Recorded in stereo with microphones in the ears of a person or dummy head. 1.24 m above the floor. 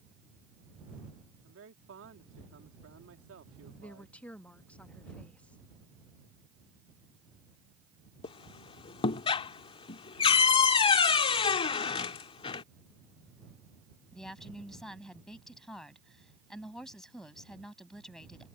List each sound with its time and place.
1.4 s a man speaking: 85° right
3.8 s a woman speaking: 10° left (ahead or behind)
8.2 s a squeak: 35° left (ahead or behind)
14.1 s a woman speaking: centre (ahead or behind)